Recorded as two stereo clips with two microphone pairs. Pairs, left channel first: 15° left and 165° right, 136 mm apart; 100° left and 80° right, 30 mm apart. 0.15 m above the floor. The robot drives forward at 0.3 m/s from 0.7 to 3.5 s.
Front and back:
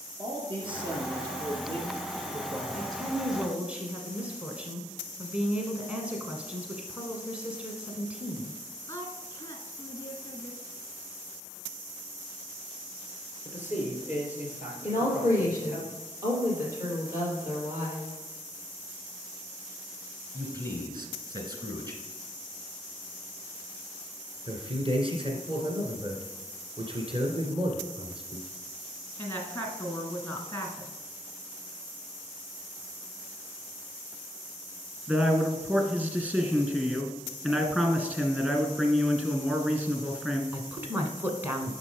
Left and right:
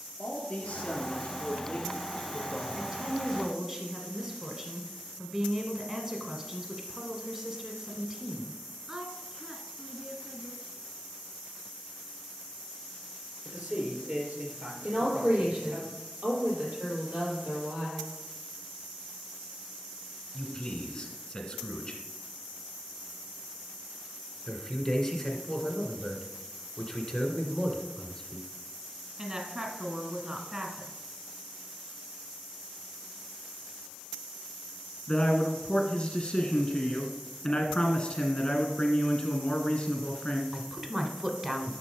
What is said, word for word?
All these sermons were written before. At ten years old, she had the misfortune of being able to answer questions which puzzled her sister at seventeen. I can't, my dear Fergus. The sea is, in fact, in all creation, only the turtle doves are wise. You please, said Scrooge. For a few days he sent forth another bird, which returned with mud on his feet. And that trapdoor was not fastened. That I would report his decision to you, and I promised him that I would bring you into a more reasonable frame. I put my foot down.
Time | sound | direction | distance
0.2 | a man speaking | 145° left | 3 m
2.7 | a woman speaking | 70° right | 1.0 m
8.9 | a woman speaking | 30° right | 1.5 m
13.4 | a man speaking | 90° right | 3.5 m
14.8 | a woman speaking | 95° right | 4 m
20.3 | a man speaking | 160° left | 1.8 m
24.5 | a man speaking | straight behind | 1.7 m
29.2 | a woman speaking | 50° right | 1.6 m
35.1 | a man speaking | 125° left | 1.5 m
40.5 | a woman speaking | 120° right | 1.0 m